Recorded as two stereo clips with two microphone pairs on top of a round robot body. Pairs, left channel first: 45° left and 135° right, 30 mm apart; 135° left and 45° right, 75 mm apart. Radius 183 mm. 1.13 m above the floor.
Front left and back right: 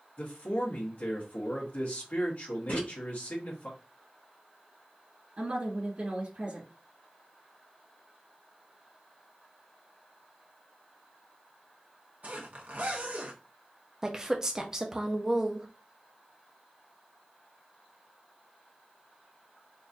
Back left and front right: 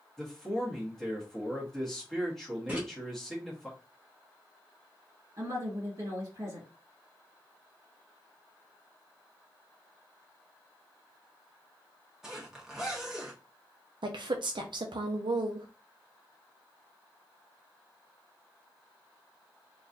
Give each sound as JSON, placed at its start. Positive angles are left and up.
{"t": 0.2, "sound": "a man speaking", "azimuth_deg": 50, "distance_m": 1.3}
{"t": 2.7, "sound": "a splash", "azimuth_deg": 30, "distance_m": 1.6}
{"t": 5.4, "sound": "a woman speaking", "azimuth_deg": -85, "distance_m": 2.0}
{"t": 12.2, "sound": "a zipper", "azimuth_deg": -125, "distance_m": 1.2}
{"t": 14.0, "sound": "a woman speaking", "azimuth_deg": -60, "distance_m": 0.5}